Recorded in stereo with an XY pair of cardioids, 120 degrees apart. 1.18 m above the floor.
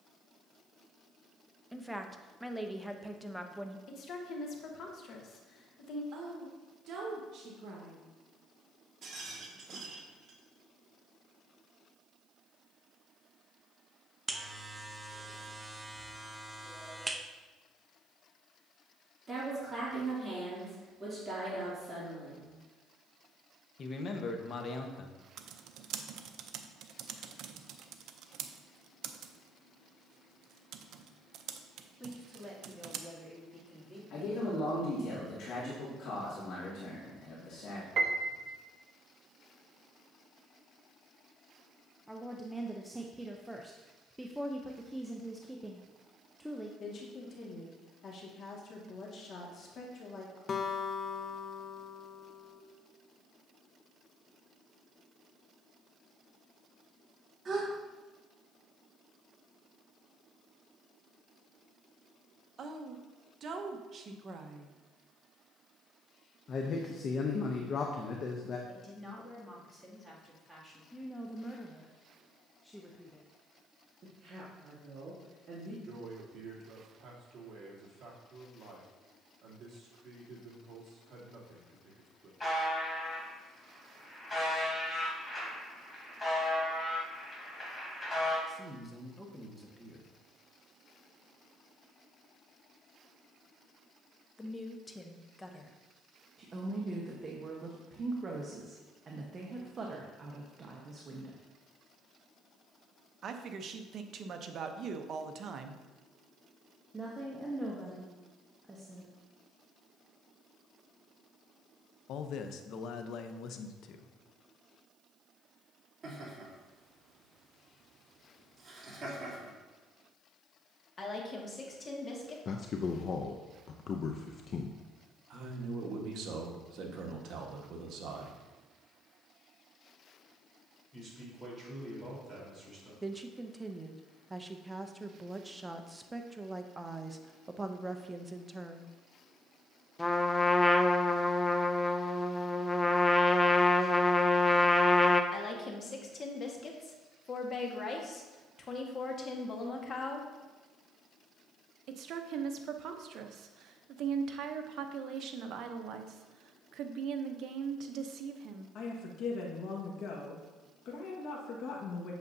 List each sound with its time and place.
1.7 s a woman speaking: straight ahead, 0.8 m
3.9 s a woman speaking: 55° left, 1.2 m
6.1 s a woman speaking: 70° right, 1.4 m
9.0 s a rattle: 45° right, 1.9 m
14.3 s a buzzer: 10° right, 0.6 m
19.3 s a woman speaking: 25° right, 3 m
23.8 s a man speaking: 45° left, 1.1 m
25.4 s typing on a keyboard: 70° right, 0.5 m
32.0 s a woman speaking: 5° left, 2.5 m
34.1 s a man speaking: 70° left, 2 m
38.0 s a piano: 55° right, 0.6 m
42.1 s a woman speaking: 5° right, 0.6 m
46.8 s a woman speaking: 50° left, 1.9 m
50.5 s a guitar: 40° left, 0.6 m
57.5 s a gasp: 35° right, 1.9 m
62.6 s a woman speaking: 45° right, 1.1 m
66.5 s a man speaking: 45° left, 0.8 m
68.7 s a woman speaking: 5° right, 2.5 m
70.9 s a woman speaking: 5° left, 0.7 m
74.0 s a woman speaking: 45° right, 2 m
75.8 s a man speaking: 45° right, 3 m
82.4 s a buzzer: 15° left, 3 m
88.5 s a man speaking: straight ahead, 1.4 m
94.4 s a woman speaking: 15° left, 0.9 m
96.4 s a woman speaking: 35° right, 1.0 m
103.2 s a man speaking: 50° right, 0.8 m
106.9 s a woman speaking: 15° right, 1.1 m
112.1 s a man speaking: 65° left, 0.7 m
116.0 s laughter: 30° right, 3 m
121.0 s a woman speaking: 30° left, 2.0 m
122.5 s a man speaking: 45° left, 0.5 m
125.3 s a man speaking: 65° right, 1.3 m
130.9 s a man speaking: 10° right, 3.5 m
133.0 s a woman speaking: 15° right, 0.6 m
140.0 s a trumpet: 10° left, 0.6 m
145.3 s a woman speaking: 35° left, 1.4 m
151.9 s a woman speaking: 65° right, 0.8 m
158.8 s a woman speaking: 65° left, 1.5 m